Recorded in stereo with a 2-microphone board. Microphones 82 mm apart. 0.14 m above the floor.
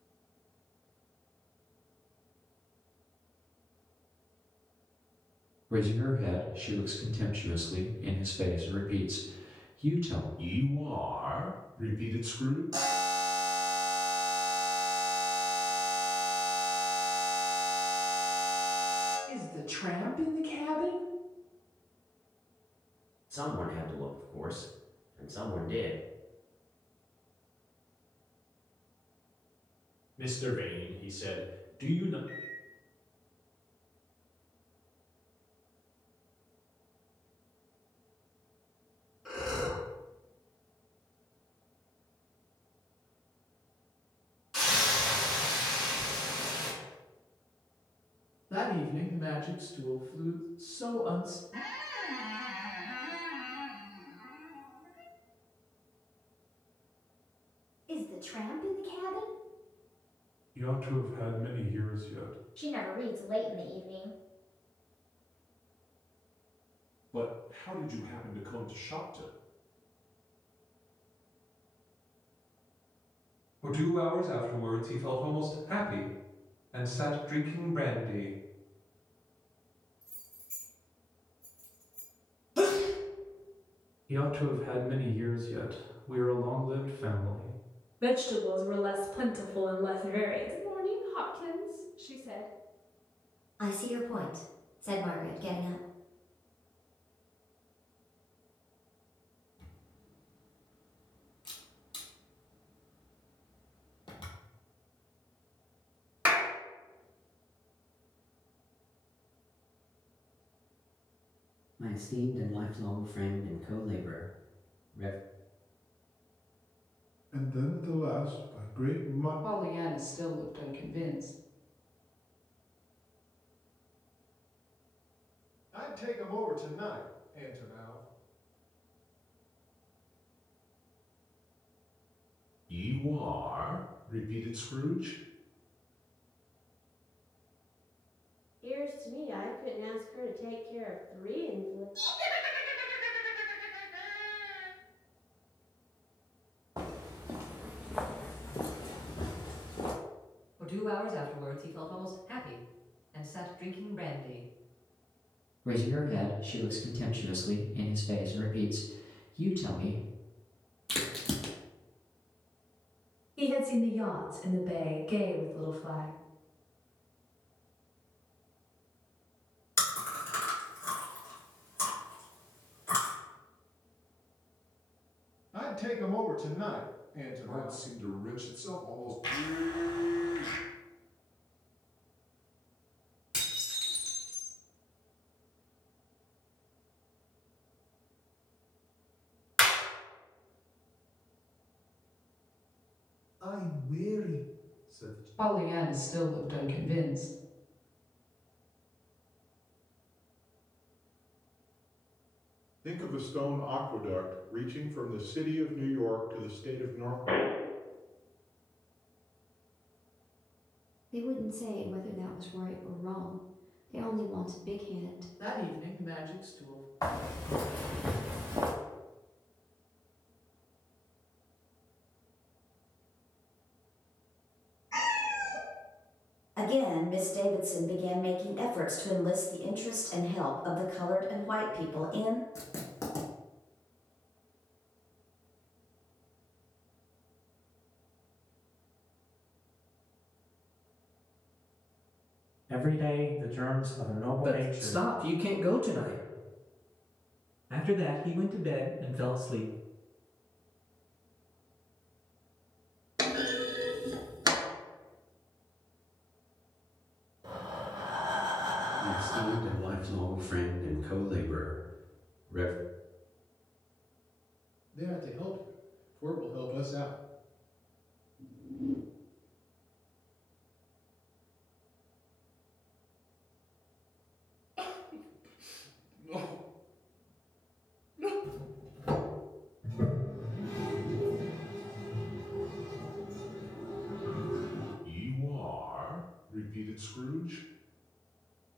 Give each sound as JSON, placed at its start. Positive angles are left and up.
{"t": 5.7, "sound": "a man speaking", "side_deg": -30, "distance_m": 1.3}
{"t": 10.4, "sound": "a man speaking", "side_deg": -10, "distance_m": 1.2}
{"t": 12.7, "sound": "a buzzer", "side_deg": -50, "distance_m": 0.8}
{"t": 19.3, "sound": "a woman speaking", "side_deg": 30, "distance_m": 1.5}
{"t": 23.3, "sound": "a man speaking", "side_deg": -30, "distance_m": 1.9}
{"t": 30.2, "sound": "a man speaking", "side_deg": 40, "distance_m": 1.6}
{"t": 32.3, "sound": "a microwave", "side_deg": 20, "distance_m": 0.9}
{"t": 39.2, "sound": "breathing", "side_deg": -5, "distance_m": 1.1}
{"t": 44.5, "sound": "a splash", "side_deg": -5, "distance_m": 1.6}
{"t": 48.5, "sound": "a woman speaking", "side_deg": 25, "distance_m": 1.2}
{"t": 51.5, "sound": "a squeak", "side_deg": -5, "distance_m": 0.7}
{"t": 57.9, "sound": "a woman speaking", "side_deg": 20, "distance_m": 1.8}
{"t": 60.5, "sound": "a man speaking", "side_deg": -25, "distance_m": 1.5}
{"t": 62.6, "sound": "a woman speaking", "side_deg": 10, "distance_m": 1.3}
{"t": 67.1, "sound": "a man speaking", "side_deg": 50, "distance_m": 1.9}
{"t": 73.6, "sound": "a man speaking", "side_deg": 30, "distance_m": 1.9}
{"t": 80.0, "sound": "keys jangling", "side_deg": 45, "distance_m": 1.6}
{"t": 82.6, "sound": "a sneeze", "side_deg": 0, "distance_m": 1.1}
{"t": 84.1, "sound": "a man speaking", "side_deg": -20, "distance_m": 1.1}
{"t": 88.0, "sound": "a woman speaking", "side_deg": -20, "distance_m": 1.0}
{"t": 90.5, "sound": "a woman speaking", "side_deg": -15, "distance_m": 1.5}
{"t": 93.6, "sound": "a woman speaking", "side_deg": 20, "distance_m": 1.1}
{"t": 99.6, "sound": "a camera shutter", "side_deg": 80, "distance_m": 0.8}
{"t": 106.2, "sound": "a clap", "side_deg": -25, "distance_m": 0.9}
{"t": 111.8, "sound": "a man speaking", "side_deg": 10, "distance_m": 1.8}
{"t": 117.3, "sound": "a man speaking", "side_deg": 20, "distance_m": 1.1}
{"t": 119.4, "sound": "a woman speaking", "side_deg": 40, "distance_m": 1.9}
{"t": 125.7, "sound": "a man speaking", "side_deg": 30, "distance_m": 1.9}
{"t": 132.7, "sound": "a man speaking", "side_deg": -15, "distance_m": 1.2}
{"t": 138.6, "sound": "a woman speaking", "side_deg": 30, "distance_m": 1.1}
{"t": 141.9, "sound": "laughter", "side_deg": 45, "distance_m": 1.4}
{"t": 146.8, "sound": "footsteps", "side_deg": -50, "distance_m": 1.1}
{"t": 150.6, "sound": "a man speaking", "side_deg": 20, "distance_m": 1.6}
{"t": 155.7, "sound": "a man speaking", "side_deg": 25, "distance_m": 1.2}
{"t": 160.9, "sound": "a crack", "side_deg": 5, "distance_m": 0.7}
{"t": 163.4, "sound": "a woman speaking", "side_deg": -10, "distance_m": 1.8}
{"t": 169.8, "sound": "chewing", "side_deg": 35, "distance_m": 1.6}
{"t": 175.5, "sound": "a man speaking", "side_deg": 15, "distance_m": 1.7}
{"t": 177.5, "sound": "a man speaking", "side_deg": -25, "distance_m": 1.9}
{"t": 179.2, "sound": "a blender", "side_deg": 65, "distance_m": 0.5}
{"t": 183.3, "sound": "dishes clattering", "side_deg": -15, "distance_m": 0.9}
{"t": 189.6, "sound": "a clap", "side_deg": 5, "distance_m": 1.2}
{"t": 193.4, "sound": "a man speaking", "side_deg": 0, "distance_m": 1.6}
{"t": 195.4, "sound": "a woman speaking", "side_deg": 30, "distance_m": 1.8}
{"t": 202.8, "sound": "a man speaking", "side_deg": -30, "distance_m": 1.5}
{"t": 207.3, "sound": "a pop", "side_deg": 80, "distance_m": 1.3}
{"t": 211.1, "sound": "a woman speaking", "side_deg": 10, "distance_m": 1.1}
{"t": 215.4, "sound": "a woman speaking", "side_deg": 35, "distance_m": 1.9}
{"t": 217.0, "sound": "footsteps", "side_deg": 50, "distance_m": 1.3}
{"t": 224.9, "sound": "a cat meowing", "side_deg": 45, "distance_m": 1.2}
{"t": 226.6, "sound": "a woman speaking", "side_deg": 25, "distance_m": 1.3}
{"t": 232.6, "sound": "writing", "side_deg": 40, "distance_m": 0.5}
{"t": 242.7, "sound": "a man speaking", "side_deg": 15, "distance_m": 1.8}
{"t": 244.4, "sound": "a man speaking", "side_deg": -20, "distance_m": 1.6}
{"t": 247.7, "sound": "a man speaking", "side_deg": -20, "distance_m": 1.3}
{"t": 253.2, "sound": "a clunk", "side_deg": -55, "distance_m": 0.5}
{"t": 257.4, "sound": "breathing", "side_deg": -60, "distance_m": 0.6}
{"t": 259.0, "sound": "a man speaking", "side_deg": -15, "distance_m": 1.4}
{"t": 264.9, "sound": "a man speaking", "side_deg": 25, "distance_m": 1.2}
{"t": 268.4, "sound": "a whoosh", "side_deg": -55, "distance_m": 0.9}
{"t": 274.8, "sound": "crying", "side_deg": -15, "distance_m": 0.6}
{"t": 278.4, "sound": "a doorbell", "side_deg": -10, "distance_m": 1.6}
{"t": 279.8, "sound": "a toilet flushing", "side_deg": 20, "distance_m": 2.0}
{"t": 285.0, "sound": "a man speaking", "side_deg": 15, "distance_m": 1.6}